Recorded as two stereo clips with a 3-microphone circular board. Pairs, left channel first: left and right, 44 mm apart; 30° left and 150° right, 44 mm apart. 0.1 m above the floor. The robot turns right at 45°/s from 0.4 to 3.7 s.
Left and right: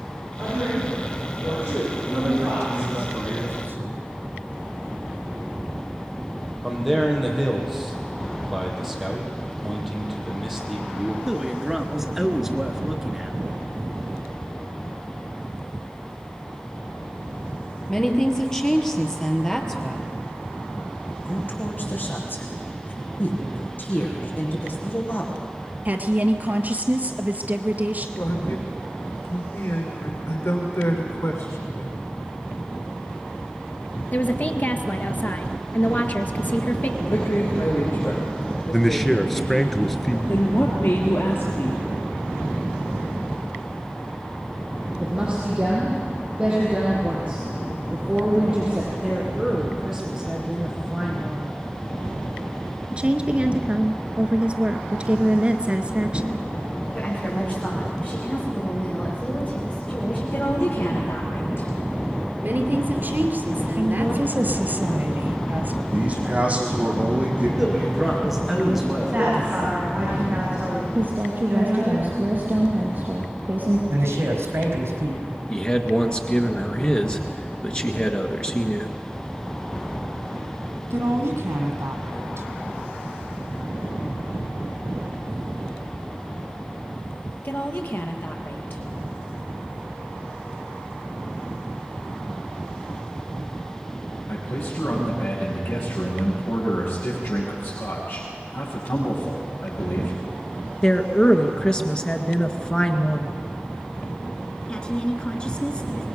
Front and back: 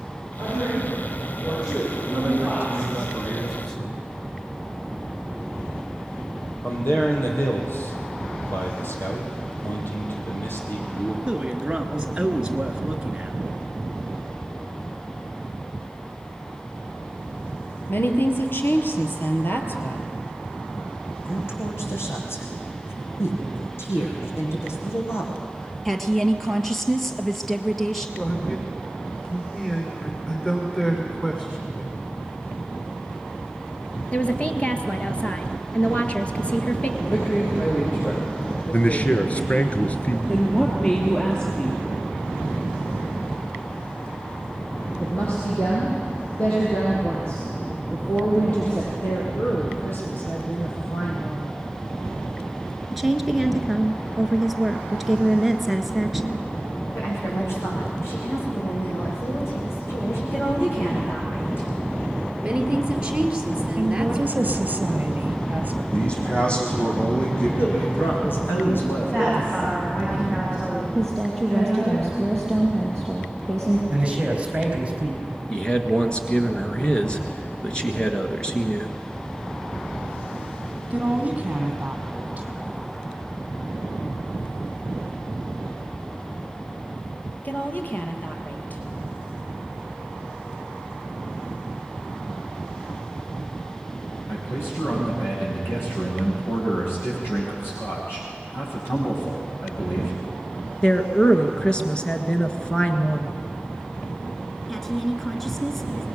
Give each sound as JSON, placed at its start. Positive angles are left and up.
{"t": 0.4, "sound": "a woman speaking", "azimuth_deg": -145, "distance_m": 10.0}
{"t": 2.0, "sound": "a man speaking", "azimuth_deg": -130, "distance_m": 4.5}
{"t": 6.6, "sound": "a man speaking", "azimuth_deg": 0, "distance_m": 3.5}
{"t": 11.3, "sound": "a man speaking", "azimuth_deg": -165, "distance_m": 1.1}
{"t": 17.9, "sound": "a woman speaking", "azimuth_deg": 15, "distance_m": 2.5}
{"t": 21.2, "sound": "a woman speaking", "azimuth_deg": 45, "distance_m": 4.0}
{"t": 25.9, "sound": "a woman speaking", "azimuth_deg": -55, "distance_m": 1.8}
{"t": 28.2, "sound": "a man speaking", "azimuth_deg": 95, "distance_m": 5.5}
{"t": 34.1, "sound": "a woman speaking", "azimuth_deg": 80, "distance_m": 1.5}
{"t": 37.0, "sound": "a man speaking", "azimuth_deg": 70, "distance_m": 7.5}
{"t": 38.7, "sound": "a man speaking", "azimuth_deg": 10, "distance_m": 1.3}
{"t": 40.3, "sound": "a woman speaking", "azimuth_deg": 95, "distance_m": 2.5}
{"t": 45.0, "sound": "a woman speaking", "azimuth_deg": -20, "distance_m": 4.0}
{"t": 49.0, "sound": "a woman speaking", "azimuth_deg": -10, "distance_m": 3.0}
{"t": 52.9, "sound": "a woman speaking", "azimuth_deg": -65, "distance_m": 1.2}
{"t": 57.0, "sound": "a woman speaking", "azimuth_deg": 30, "distance_m": 6.5}
{"t": 60.3, "sound": "a woman speaking", "azimuth_deg": 60, "distance_m": 6.0}
{"t": 62.4, "sound": "a woman speaking", "azimuth_deg": -85, "distance_m": 2.5}
{"t": 63.8, "sound": "a woman speaking", "azimuth_deg": -115, "distance_m": 1.7}
{"t": 65.9, "sound": "a man speaking", "azimuth_deg": -30, "distance_m": 5.5}
{"t": 67.6, "sound": "a man speaking", "azimuth_deg": -5, "distance_m": 6.0}
{"t": 69.1, "sound": "a woman speaking", "azimuth_deg": -30, "distance_m": 8.0}
{"t": 71.0, "sound": "a woman speaking", "azimuth_deg": -55, "distance_m": 2.5}
{"t": 73.9, "sound": "a man speaking", "azimuth_deg": -85, "distance_m": 4.0}
{"t": 75.5, "sound": "a man speaking", "azimuth_deg": 65, "distance_m": 1.5}
{"t": 80.9, "sound": "a woman speaking", "azimuth_deg": -90, "distance_m": 3.5}
{"t": 87.4, "sound": "a woman speaking", "azimuth_deg": 70, "distance_m": 2.5}
{"t": 94.3, "sound": "a man speaking", "azimuth_deg": 55, "distance_m": 7.5}
{"t": 100.8, "sound": "a woman speaking", "azimuth_deg": 55, "distance_m": 1.4}
{"t": 104.7, "sound": "a woman speaking", "azimuth_deg": 105, "distance_m": 1.5}